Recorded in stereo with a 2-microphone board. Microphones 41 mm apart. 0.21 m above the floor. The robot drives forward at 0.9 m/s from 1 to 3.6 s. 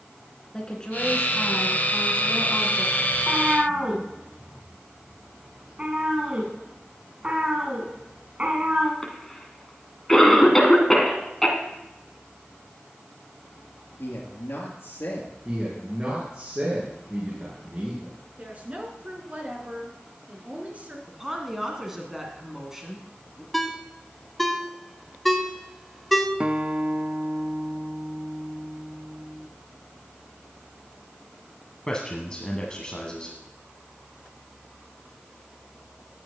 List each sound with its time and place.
0.5 s a woman speaking: 20° left (ahead or behind), 3.5 m; by 3.0 s 35° left (ahead or behind), 2 m
3.1 s a cat meowing: 30° right (ahead or behind), 5.5 m
9.0 s a cough: 10° left (ahead or behind), 2.5 m
14.0 s a man speaking: 65° left (ahead or behind), 2.5 m
15.4 s a man speaking: 40° right (ahead or behind), 3.5 m
18.4 s a woman speaking: 35° right (ahead or behind), 3 m
21.1 s a woman speaking: 10° right (ahead or behind), 1.9 m
23.5 s a ringtone: 5° left (ahead or behind), 1.0 m
26.4 s a guitar: 30° right (ahead or behind), 0.6 m
31.9 s a man speaking: 20° left (ahead or behind), 1.4 m